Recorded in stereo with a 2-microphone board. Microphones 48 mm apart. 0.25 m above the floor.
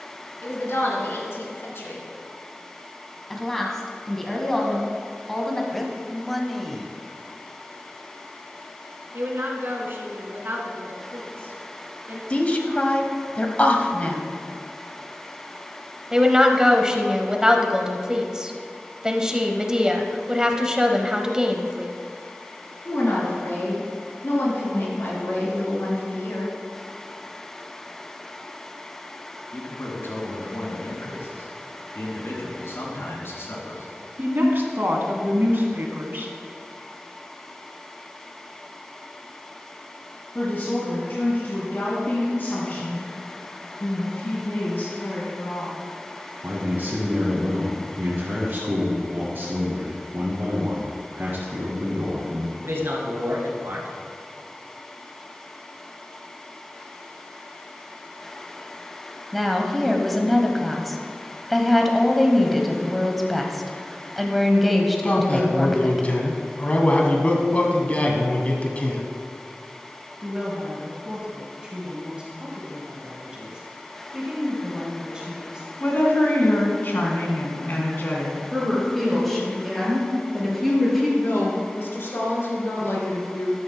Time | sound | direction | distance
0.4 | a woman speaking | 65° left (ahead or behind) | 3 m
3.3 | a woman speaking | 10° left (ahead or behind) | 2 m
5.7 | a man speaking | 5° left (ahead or behind) | 1.2 m
9.1 | a woman speaking | 60° right (ahead or behind) | 2 m
12.3 | a woman speaking | 30° left (ahead or behind) | 1.2 m
16.1 | a woman speaking | 15° right (ahead or behind) | 1.0 m
22.9 | a woman speaking | 60° left (ahead or behind) | 4 m
29.5 | a man speaking | 65° left (ahead or behind) | 3 m
34.2 | a woman speaking | 50° right (ahead or behind) | 2.0 m
40.4 | a woman speaking | 50° left (ahead or behind) | 1.9 m
46.4 | a man speaking | 45° right (ahead or behind) | 2.5 m
52.6 | a man speaking | 65° right (ahead or behind) | 3 m
59.3 | a woman speaking | centre (ahead or behind) | 1.3 m
65.0 | a man speaking | 30° left (ahead or behind) | 1.6 m
70.2 | a woman speaking | 20° right (ahead or behind) | 1.8 m
75.8 | a woman speaking | 50° left (ahead or behind) | 2.5 m
78.5 | a woman speaking | 5° left (ahead or behind) | 4.5 m
81.2 | a woman speaking | 65° left (ahead or behind) | 3 m